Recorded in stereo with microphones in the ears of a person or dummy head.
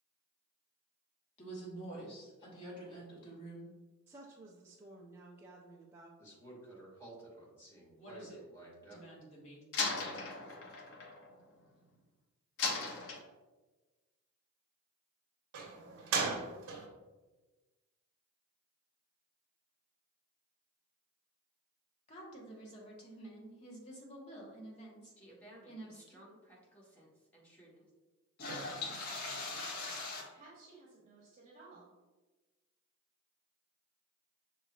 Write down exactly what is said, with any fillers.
There was a noise at the other end of the room. Such was the storm now gathering about. This woodcutter halted on seeing What is it? lying down. demanded the mate. God delivers over to men his visible will in events. She abounded in a strong practical sense and shrewdness. Perhaps she hasn't noticed it at all.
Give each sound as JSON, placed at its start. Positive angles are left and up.
{"t": 1.4, "sound": "a woman speaking", "side_deg": 35, "distance_m": 1.5}
{"t": 4.1, "sound": "a woman speaking", "side_deg": -15, "distance_m": 0.7}
{"t": 6.2, "sound": "a man speaking", "side_deg": 15, "distance_m": 2.0}
{"t": 8.0, "sound": "a woman speaking", "side_deg": 40, "distance_m": 1.8}
{"t": 9.7, "sound": "a door slam", "side_deg": 60, "distance_m": 0.6}
{"t": 15.5, "sound": "a door slam", "side_deg": -70, "distance_m": 0.9}
{"t": 22.1, "sound": "a woman speaking", "side_deg": 35, "distance_m": 1.3}
{"t": 25.2, "sound": "a woman speaking", "side_deg": 10, "distance_m": 1.4}
{"t": 28.4, "sound": "a toilet flushing", "side_deg": 50, "distance_m": 1.1}
{"t": 30.3, "sound": "a woman speaking", "side_deg": -40, "distance_m": 1.2}